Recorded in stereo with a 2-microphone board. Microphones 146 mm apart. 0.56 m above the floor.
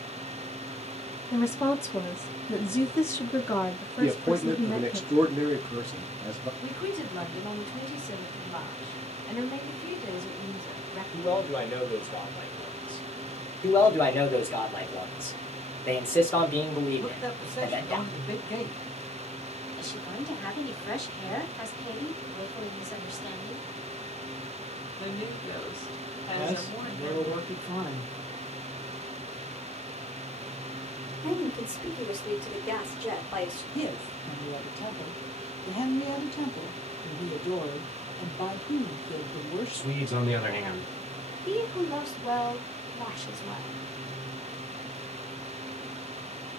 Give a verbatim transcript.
The response was that Xuthus should regard the first the person he met of an extraordinary him. person as We quitted London on the twenty-seventh of March and remained a few days at Windsor. Who well do I know those godlike ones? Who well do I know those godlike ones? They insist on being believed in, and then down the big gate. Is she going to have any fresh hair? asked Katie, willfully misunderstanding. The new ghost has yes, a more will work it fine. Hanging conspicuously to the gas jet by a if Henrietta Temple, the Henrietta Temple, whom he adored, and by whom killed the worst. Swedes, on the other hand. He who loves well washes well.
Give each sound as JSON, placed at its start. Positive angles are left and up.
{"t": 1.3, "sound": "a woman speaking", "side_deg": 15, "distance_m": 0.7}
{"t": 4.0, "sound": "a man speaking", "side_deg": -20, "distance_m": 0.7}
{"t": 6.6, "sound": "a woman speaking", "side_deg": 5, "distance_m": 2.0}
{"t": 11.1, "sound": "a man speaking", "side_deg": 10, "distance_m": 1.2}
{"t": 13.6, "sound": "a man speaking", "side_deg": 15, "distance_m": 1.4}
{"t": 17.0, "sound": "a man speaking", "side_deg": 15, "distance_m": 1.9}
{"t": 19.8, "sound": "a woman speaking", "side_deg": 5, "distance_m": 1.2}
{"t": 25.0, "sound": "a woman speaking", "side_deg": 40, "distance_m": 1.7}
{"t": 26.4, "sound": "a man speaking", "side_deg": -15, "distance_m": 1.2}
{"t": 31.2, "sound": "a woman speaking", "side_deg": -10, "distance_m": 2.0}
{"t": 33.7, "sound": "a woman speaking", "side_deg": 40, "distance_m": 0.9}
{"t": 39.7, "sound": "a man speaking", "side_deg": -40, "distance_m": 1.7}
{"t": 41.5, "sound": "a woman speaking", "side_deg": 0, "distance_m": 1.7}